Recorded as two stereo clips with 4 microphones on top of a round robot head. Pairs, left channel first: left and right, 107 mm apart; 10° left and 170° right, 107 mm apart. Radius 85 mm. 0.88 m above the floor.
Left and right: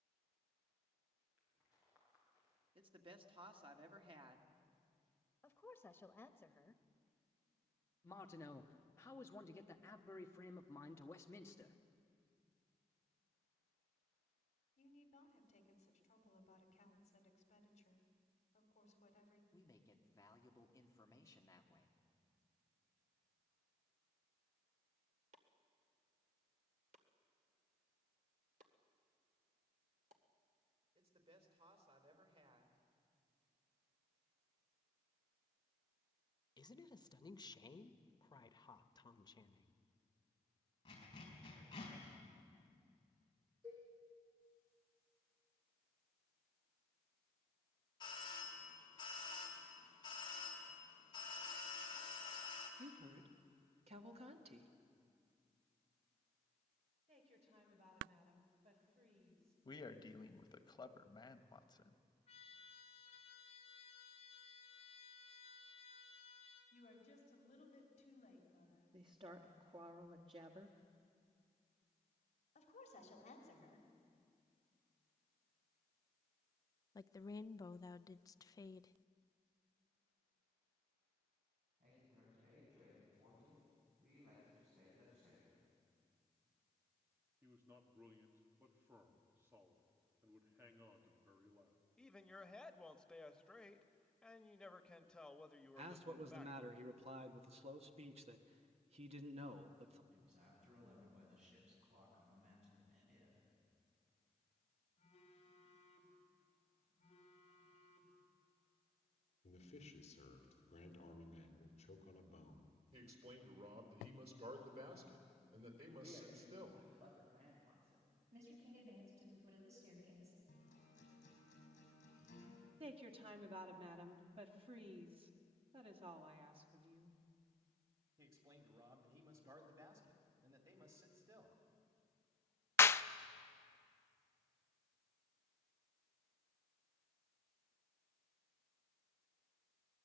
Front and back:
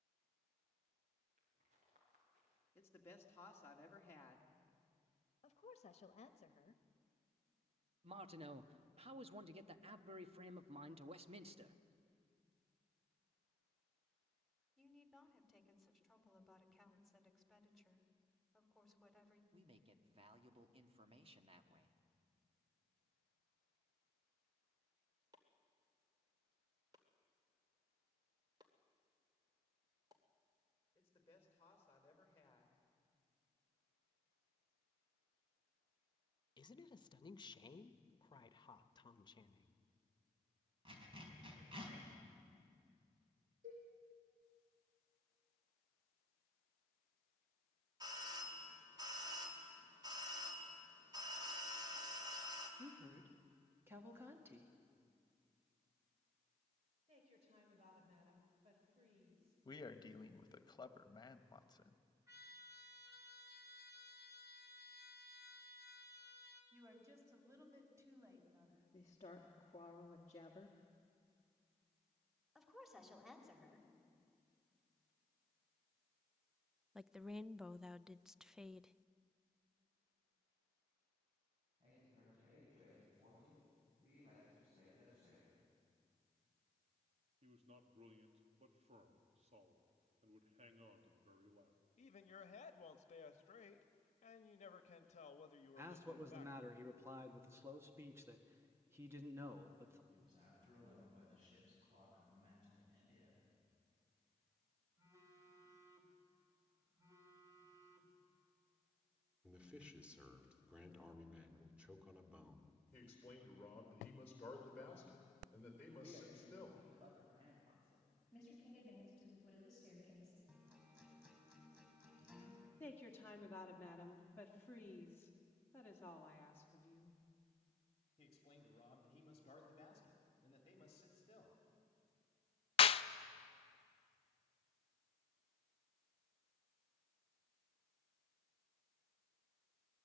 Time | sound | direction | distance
1.4 | footsteps | 170° right | 7.5 m
2.8 | a man speaking | 60° right | 2 m
5.4 | a woman speaking | 20° left | 1.0 m
8.0 | a man speaking | 160° left | 1.1 m
14.8 | a woman speaking | 100° left | 2.5 m
19.5 | a man speaking | 155° left | 1.6 m
25.3 | chopping | 110° right | 1.6 m
30.9 | a man speaking | 65° right | 4 m
36.6 | a woman speaking | 45° left | 1.1 m
40.9 | a zipper | 150° left | 4.5 m
43.6 | a cowbell | 155° right | 7.5 m
48.0 | a doorbell | 140° left | 3 m
52.8 | a woman speaking | 105° right | 1.9 m
57.1 | a woman speaking | 130° right | 4 m
59.6 | a man speaking | 50° left | 1.3 m
62.3 | a trumpet | 125° left | 3 m
66.7 | a woman speaking | 125° left | 4.5 m
68.9 | a woman speaking | 50° right | 1.3 m
72.5 | a woman speaking | 100° left | 2.5 m
77.0 | a woman speaking | 105° left | 0.5 m
81.8 | a man speaking | 120° right | 7.5 m
87.4 | a man speaking | 165° right | 2.0 m
92.0 | a man speaking | 5° left | 1.0 m
95.8 | a man speaking | 105° right | 1.4 m
100.1 | a man speaking | 115° right | 8 m
105.0 | a phone buzzing | 125° left | 3.5 m
109.4 | a man speaking | 110° left | 2.5 m
112.9 | a man speaking | 70° right | 4 m
116.0 | a man speaking | 125° right | 3 m
118.3 | a woman speaking | 80° right | 5 m
120.5 | a guitar | 110° left | 6 m
122.8 | a woman speaking | 65° right | 2 m
128.2 | a man speaking | 50° right | 2.5 m
132.8 | a clap | 25° left | 0.6 m